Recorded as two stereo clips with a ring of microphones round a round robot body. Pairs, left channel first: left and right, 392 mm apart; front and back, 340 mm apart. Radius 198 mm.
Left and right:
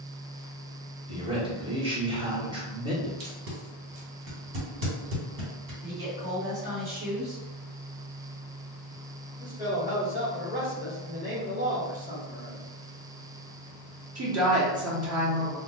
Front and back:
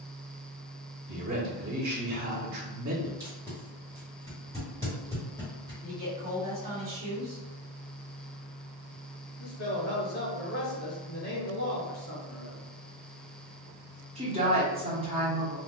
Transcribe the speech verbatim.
Theoretically, she had a tremendous... Did he get coal dust on his shoes? This fellow held us up and arrested us in the name of the law for something or other. She died some time ago.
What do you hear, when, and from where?
1.1 s a man speaking: 165° right, 1.3 m
3.2 s tape being pulled: 80° right, 1.5 m
5.8 s a man speaking: 110° right, 1.9 m
9.4 s a man speaking: 20° left, 1.7 m
14.2 s a woman speaking: 115° right, 1.2 m